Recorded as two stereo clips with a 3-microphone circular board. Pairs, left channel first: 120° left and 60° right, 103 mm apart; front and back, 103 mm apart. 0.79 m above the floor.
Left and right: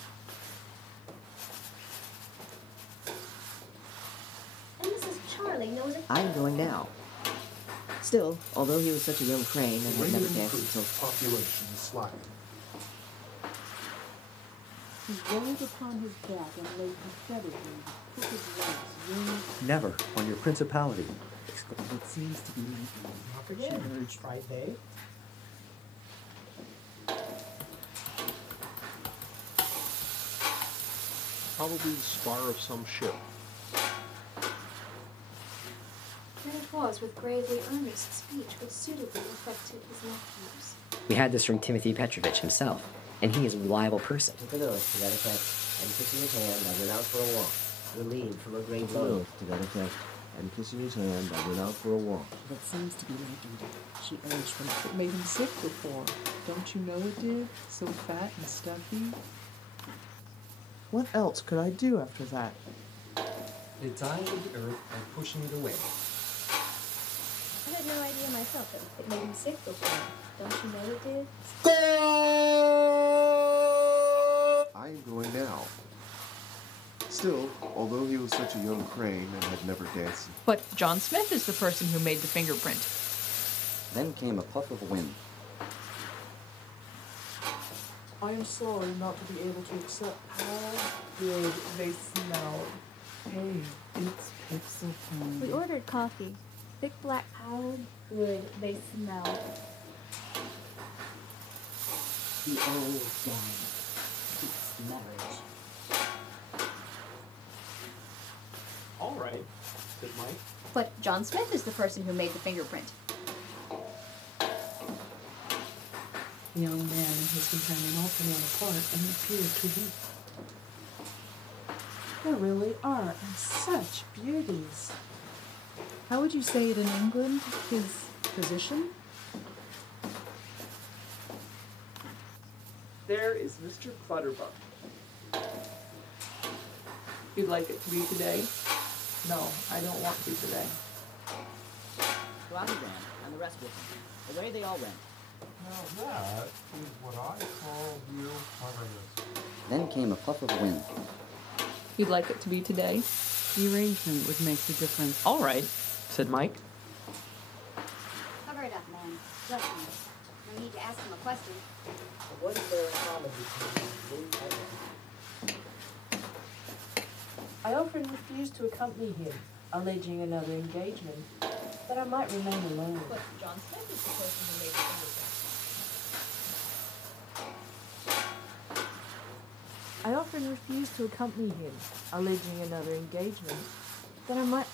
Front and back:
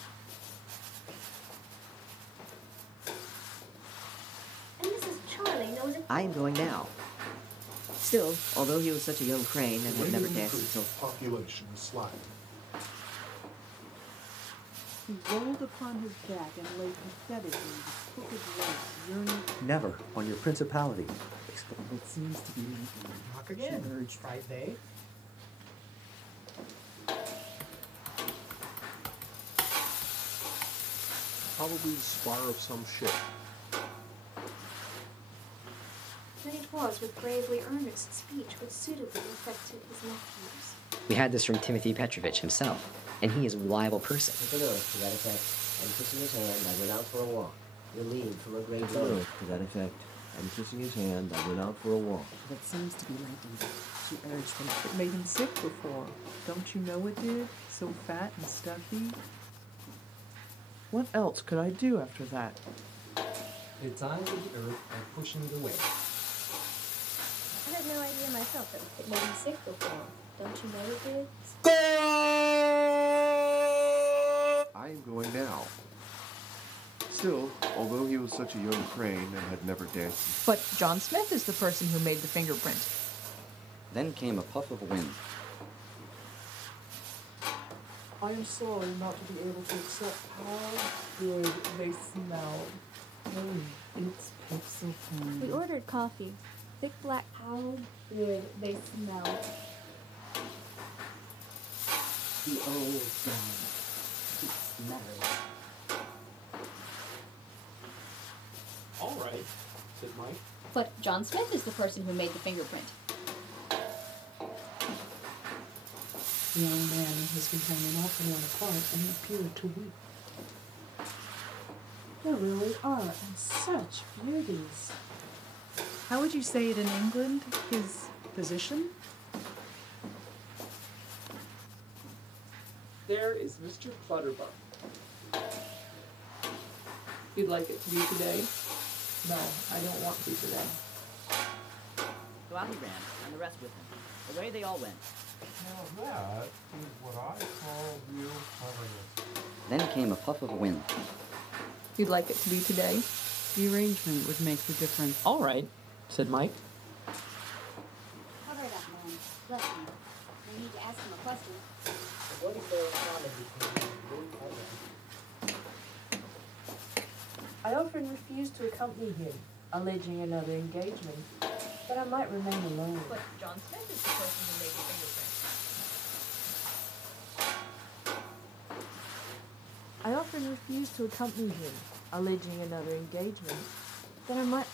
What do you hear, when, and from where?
4.8 s a woman speaking: 105° right, 3 m
6.1 s a man speaking: 85° left, 0.7 m
9.9 s a man speaking: straight behind, 3.5 m
15.1 s a woman speaking: 85° right, 1.1 m
19.6 s a man speaking: 55° left, 0.9 m
21.8 s a woman speaking: 145° left, 0.8 m
23.2 s a man speaking: 100° right, 3 m
27.6 s typing on a keyboard: 85° left, 1.7 m
31.6 s a man speaking: 5° left, 1.0 m
36.4 s a woman speaking: 110° right, 2.5 m
41.1 s a man speaking: 65° left, 0.6 m
44.3 s a man speaking: 135° right, 3 m
48.7 s a man speaking: 60° right, 0.8 m
52.4 s a woman speaking: 55° right, 0.7 m
54.8 s a woman speaking: 70° right, 1.0 m
60.9 s a woman speaking: 115° left, 0.7 m
63.8 s a man speaking: 150° right, 4 m
67.7 s a woman speaking: 125° left, 1.1 m
69.0 s a woman speaking: 155° left, 2.5 m
71.6 s a shout: 85° right, 1.4 m
74.7 s a man speaking: 110° right, 0.9 m
80.5 s a woman speaking: 160° right, 0.6 m
83.9 s a man speaking: 100° right, 0.8 m
88.2 s a woman speaking: 145° left, 2.5 m
90.3 s a woman speaking: 155° right, 3.5 m
93.3 s a woman speaking: 170° right, 1.0 m
95.4 s a woman speaking: 150° left, 0.6 m
97.3 s a woman speaking: 175° left, 3 m
102.4 s a man speaking: 60° right, 1.6 m
109.0 s a woman speaking: 175° left, 2.5 m
110.8 s a woman speaking: 5° right, 1.6 m
116.5 s a woman speaking: 125° right, 2.5 m
122.2 s a woman speaking: 145° right, 2.5 m
126.1 s a woman speaking: 85° left, 1.1 m
133.1 s a woman speaking: 175° right, 2 m
137.4 s a woman speaking: 170° right, 2.5 m
142.5 s a man speaking: 110° left, 1.0 m
145.6 s a man speaking: 120° right, 4 m
149.7 s a man speaking: 105° right, 0.8 m
152.0 s a woman speaking: 45° right, 0.9 m
153.6 s a woman speaking: 100° right, 0.7 m
155.2 s a woman speaking: 160° right, 0.6 m
158.5 s a woman speaking: 150° right, 3 m
162.3 s a man speaking: 175° right, 4 m
163.8 s chopping: 125° right, 0.8 m
167.6 s a woman speaking: 120° right, 4 m
173.1 s a woman speaking: 85° right, 2 m
180.0 s a woman speaking: 30° right, 0.8 m